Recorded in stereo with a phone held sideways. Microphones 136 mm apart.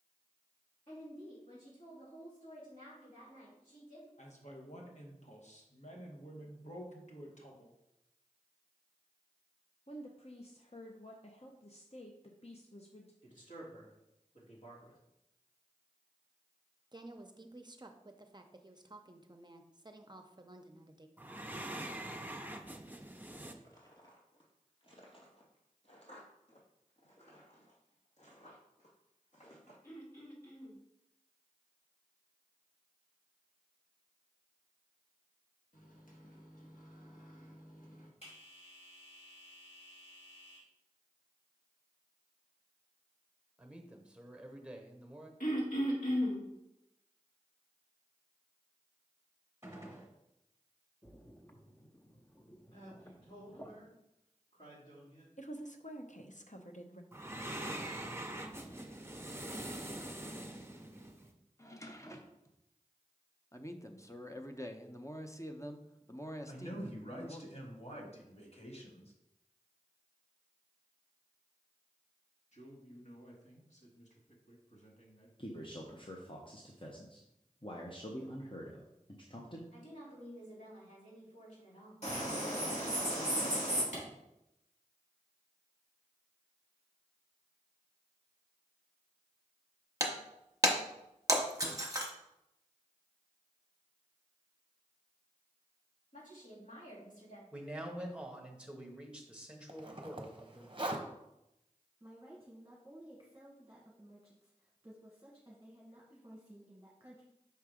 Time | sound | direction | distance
0.9 | a woman speaking | 50° left (ahead or behind) | 3 m
4.2 | a man speaking | 60° left (ahead or behind) | 1.1 m
9.9 | a woman speaking | 50° left (ahead or behind) | 0.6 m
13.2 | a man speaking | 70° left (ahead or behind) | 2.5 m
16.9 | a woman speaking | 35° right (ahead or behind) | 0.5 m
21.2 | breathing | 15° right (ahead or behind) | 0.5 m
23.6 | footsteps | 25° left (ahead or behind) | 1.3 m
29.8 | throat clearing | 20° left (ahead or behind) | 1.7 m
35.7 | a microwave | 85° left | 1.4 m
38.2 | a bell | 55° left (ahead or behind) | 3.5 m
43.6 | a man speaking | 10° right (ahead or behind) | 0.9 m
45.4 | throat clearing | 75° left (ahead or behind) | 1.9 m
49.6 | a gunshot | 20° right (ahead or behind) | 1.1 m
51.0 | a splash | 15° left (ahead or behind) | 0.6 m
52.7 | a man speaking | 50° left (ahead or behind) | 3 m
55.4 | a woman speaking | 65° left (ahead or behind) | 0.7 m
57.1 | breathing | 20° right (ahead or behind) | 0.6 m
61.6 | a drawer | 25° left (ahead or behind) | 0.6 m
63.5 | a man speaking | 20° left (ahead or behind) | 0.5 m
66.5 | a man speaking | 50° left (ahead or behind) | 1.4 m
72.5 | a man speaking | 60° left (ahead or behind) | 1.7 m
75.4 | a man speaking | 40° left (ahead or behind) | 0.7 m
79.7 | a woman speaking | 75° left (ahead or behind) | 3.5 m
82.0 | a bird | 55° left (ahead or behind) | 2 m
83.9 | a clap | 80° left | 3.5 m
90.0 | breaking glass | 25° right (ahead or behind) | 0.9 m
96.1 | a woman speaking | 75° left (ahead or behind) | 3 m
97.5 | a man speaking | 5° right (ahead or behind) | 1.1 m
99.7 | a zipper | 40° right (ahead or behind) | 0.7 m
102.0 | a woman speaking | 20° right (ahead or behind) | 1.2 m